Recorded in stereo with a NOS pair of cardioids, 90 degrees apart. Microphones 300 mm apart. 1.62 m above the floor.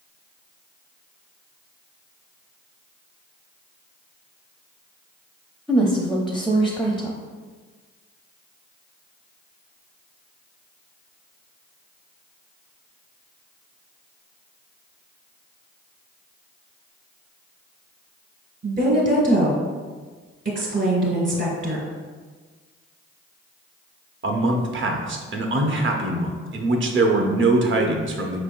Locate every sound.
5.7 s a woman speaking: straight ahead, 0.6 m
18.6 s a woman speaking: 40° right, 1.9 m
24.2 s a man speaking: 45° right, 0.8 m